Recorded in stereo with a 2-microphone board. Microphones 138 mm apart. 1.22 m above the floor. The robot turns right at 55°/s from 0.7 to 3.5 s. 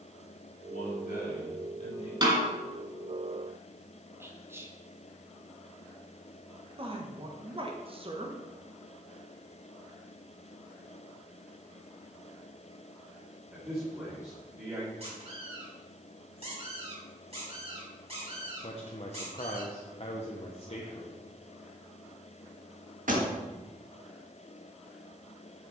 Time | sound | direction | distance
0.7 | a man speaking | 65° left | 3 m
2.2 | a snare drum | 30° right (ahead or behind) | 2.5 m
4.2 | whispering | 15° right (ahead or behind) | 1.2 m
6.8 | a woman speaking | 40° right (ahead or behind) | 1.5 m
13.5 | a man speaking | 15° right (ahead or behind) | 2.5 m
15.0 | a squeak | 40° right (ahead or behind) | 4.5 m
18.6 | a man speaking | 45° left (ahead or behind) | 0.9 m
23.1 | a pop | 65° right (ahead or behind) | 1.7 m